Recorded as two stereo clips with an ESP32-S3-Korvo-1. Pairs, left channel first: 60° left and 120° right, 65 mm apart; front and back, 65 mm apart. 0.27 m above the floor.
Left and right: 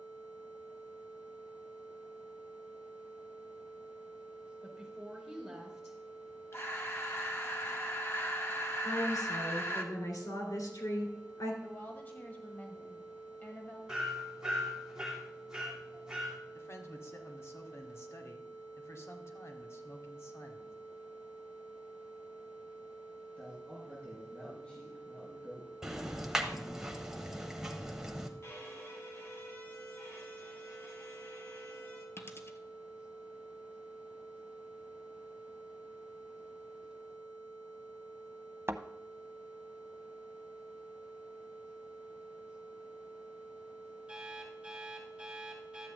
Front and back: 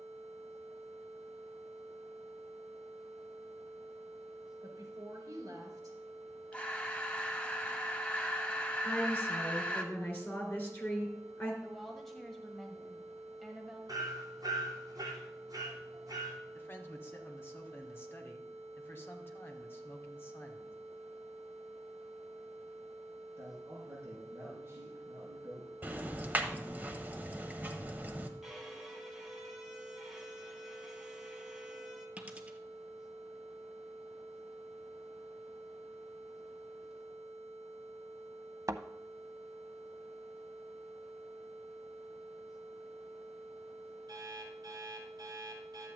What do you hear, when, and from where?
4.6 s a woman speaking: 155° left, 4 m
6.5 s breathing: 60° left, 1.1 m
8.8 s a woman speaking: 65° left, 3 m
11.6 s a woman speaking: 85° left, 1.4 m
13.9 s hammering: 160° left, 2.5 m
16.6 s a man speaking: 40° left, 1.4 m
23.4 s a man speaking: 130° left, 5 m
25.8 s ticking: 170° left, 1.0 m
28.4 s a violin: 95° left, 1.9 m
32.2 s a dropped coin: 110° left, 0.9 m
38.7 s a thud: 160° right, 0.5 m
44.1 s an alarm clock: 165° left, 4.5 m